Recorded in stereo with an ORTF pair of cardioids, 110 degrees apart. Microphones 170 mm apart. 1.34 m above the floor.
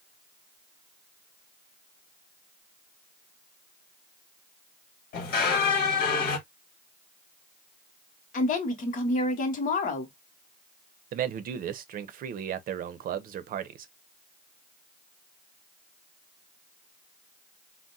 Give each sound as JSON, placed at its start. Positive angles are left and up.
{"t": 5.1, "sound": "a squeak", "azimuth_deg": 70, "distance_m": 1.3}
{"t": 8.3, "sound": "a woman speaking", "azimuth_deg": 55, "distance_m": 1.2}
{"t": 11.1, "sound": "a man speaking", "azimuth_deg": -55, "distance_m": 0.6}